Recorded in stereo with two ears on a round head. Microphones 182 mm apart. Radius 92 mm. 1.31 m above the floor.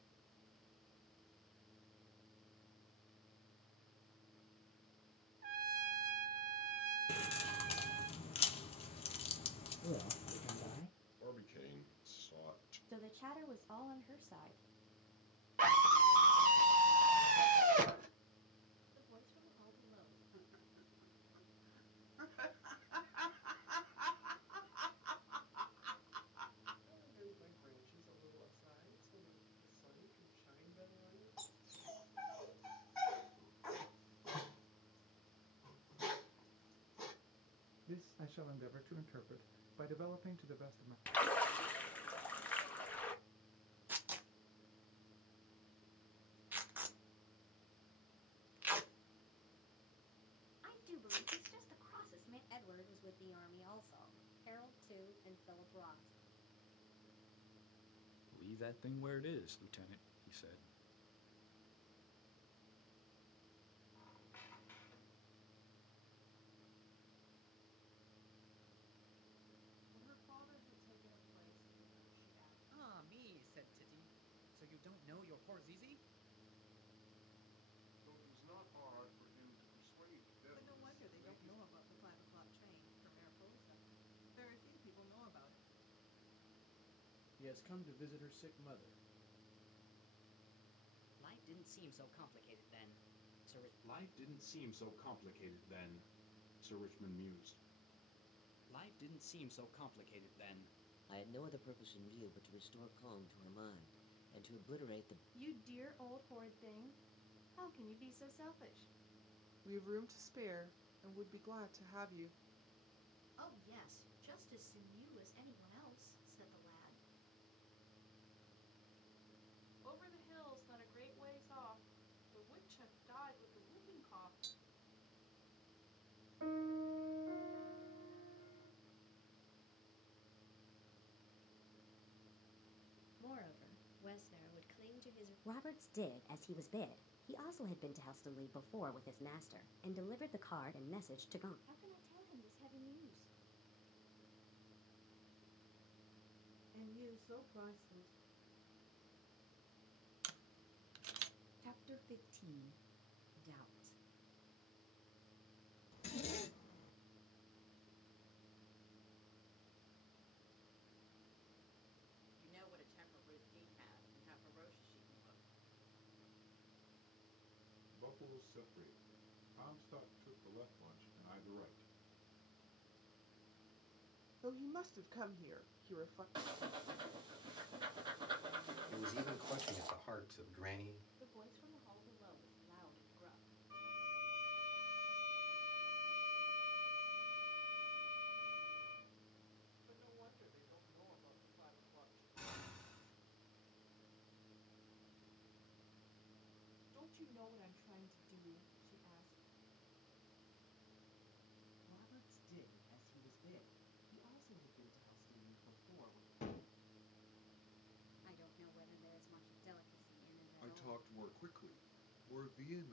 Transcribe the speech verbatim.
Well, we can die. Barbicane sought. So the chatter was all on her side. The voice from the hall below. Well, there's my branches a little aside so that the sun can shine better on it. This I shall endeavor to interpret by developing to the best of my... I do believe he's just the crossest man. Edward was with the army also. Harold too, and Philip Ross. Leave that thing where it is, Lieutenant, he said. When her father had taken a place near her, she asked. Ah, me, said Titty. So you don't know your poor Zizi? Though it was not hard for him to persuade Bevis. But no wonder they don't know about the five o'clock train for Mariposa. Very few people know about it. He has come to visit her sick mother. Life didn't seem so complicated then, Sir Richmond. Life didn't seem so complicated then, Sir Richmond mused. Life didn't seem so complicated then. I had no other purpose in view but to restore calm to her mind, and to obliterate the... You dear old horrid thing. How can you be so selfish? We have room to spare, and would be glad to have you. Oh yes, just as soon you as anyone else, said the lad. Over the hills, not a great ways off, the woodchuck died with the whooping cough. Moreover, Wessner would cling to his... Roberts did as he was bid. He also had been to Helstonleigh before with his master, and delivered the card and message to Gaunt. How can I tell him this heavy news? And you so priceless. Chapter fifteen. Doubt. You know what a temper Ruth Dean has, and how ferocious she can look. The buffaloes separated. Comstock took the left bunch, and I the right. Though he must have come here, he reflected. It was even clutching at the hearts of Granny. The voice from the hall below was loud and gruff. But no wonder they don't know about the five o'clock train. Don't you know what I'm trying to do? She asked. Roberts did as he was bid. He also had been to Helstonleigh before with... I don't know whether there is much delicacy in it at all. I talked more quickly, more vehemently.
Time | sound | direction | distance
5.4 | a trumpet | 45° right (ahead or behind) | 0.6 m
7.1 | keys jangling | 30° left (ahead or behind) | 0.6 m
9.8 | a man speaking | 30° left (ahead or behind) | 0.9 m
11.2 | a man speaking | 50° left (ahead or behind) | 1.1 m
12.9 | a woman speaking | 10° right (ahead or behind) | 0.8 m
15.6 | a scream | 40° right (ahead or behind) | 1.1 m
18.9 | a woman speaking | 60° right (ahead or behind) | 1.2 m
20.3 | laughter | 75° right (ahead or behind) | 1.6 m
26.9 | a woman speaking | centre (ahead or behind) | 2.5 m
31.4 | a dog barking | centre (ahead or behind) | 3 m
37.9 | a man speaking | 55° right (ahead or behind) | 0.6 m
41.1 | a splash | 10° left (ahead or behind) | 0.9 m
43.9 | tearing paper | 10° right (ahead or behind) | 0.5 m
50.6 | a woman speaking | 10° right (ahead or behind) | 2 m
52.5 | a woman speaking | 20° left (ahead or behind) | 0.9 m
58.3 | a man speaking | 70° left (ahead or behind) | 0.5 m
64.0 | a squeak | 10° left (ahead or behind) | 0.6 m
69.9 | a woman speaking | 15° right (ahead or behind) | 2 m
72.7 | a man speaking | 45° right (ahead or behind) | 0.5 m
78.0 | a man speaking | 60° right (ahead or behind) | 2.5 m
80.5 | a woman speaking | 65° left (ahead or behind) | 1.0 m
87.4 | a man speaking | 10° left (ahead or behind) | 0.6 m
91.2 | a man speaking | 40° left (ahead or behind) | 0.7 m
93.8 | a man speaking | 40° left (ahead or behind) | 0.9 m
98.7 | a man speaking | 35° left (ahead or behind) | 0.6 m
101.1 | a man speaking | 25° left (ahead or behind) | 0.6 m
105.3 | a woman speaking | 5° left (ahead or behind) | 0.9 m
109.7 | a woman speaking | 15° right (ahead or behind) | 0.6 m
113.4 | a woman speaking | 80° right | 2.5 m
119.8 | a woman speaking | 5° left (ahead or behind) | 2.5 m
124.4 | tapping | 50° right (ahead or behind) | 0.6 m
126.4 | a piano | 70° right (ahead or behind) | 2.5 m
133.2 | a woman speaking | 40° left (ahead or behind) | 0.8 m
135.4 | a woman speaking | 15° left (ahead or behind) | 0.6 m
141.7 | a woman speaking | 35° right (ahead or behind) | 0.7 m
146.7 | a woman speaking | 40° right (ahead or behind) | 1.0 m
150.2 | a camera shutter | 70° right (ahead or behind) | 0.5 m
151.6 | a woman speaking | 40° right (ahead or behind) | 0.6 m
155.9 | a zipper | 30° left (ahead or behind) | 0.5 m
162.4 | a woman speaking | 5° right (ahead or behind) | 1.8 m
167.9 | a man speaking | 50° right (ahead or behind) | 1.0 m
174.4 | a woman speaking | 20° right (ahead or behind) | 0.7 m
176.3 | breathing | 20° right (ahead or behind) | 0.8 m
178.9 | a man speaking | 5° left (ahead or behind) | 2.5 m
181.2 | a woman speaking | 5° right (ahead or behind) | 2 m
183.7 | a violin | 20° right (ahead or behind) | 1.1 m
189.9 | a woman speaking | 65° right (ahead or behind) | 2.5 m
192.4 | an explosion | 5° left (ahead or behind) | 3 m
196.9 | a woman speaking | 15° right (ahead or behind) | 1.5 m
201.9 | a woman speaking | 85° left | 1.1 m
206.4 | a gunshot | 35° left (ahead or behind) | 0.7 m
208.2 | a woman speaking | 50° left (ahead or behind) | 0.8 m
210.6 | a man speaking | 50° left (ahead or behind) | 1.0 m